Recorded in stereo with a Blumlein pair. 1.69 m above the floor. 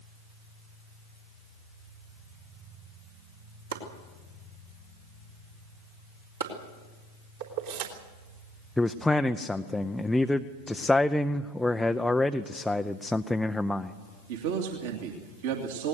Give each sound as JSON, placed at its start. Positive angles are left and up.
{"t": 3.7, "sound": "chopping", "azimuth_deg": -65, "distance_m": 3.5}
{"t": 7.4, "sound": "keys jangling", "azimuth_deg": -55, "distance_m": 3.5}
{"t": 8.8, "sound": "a man speaking", "azimuth_deg": 5, "distance_m": 0.6}
{"t": 14.3, "sound": "a man speaking", "azimuth_deg": -55, "distance_m": 2.5}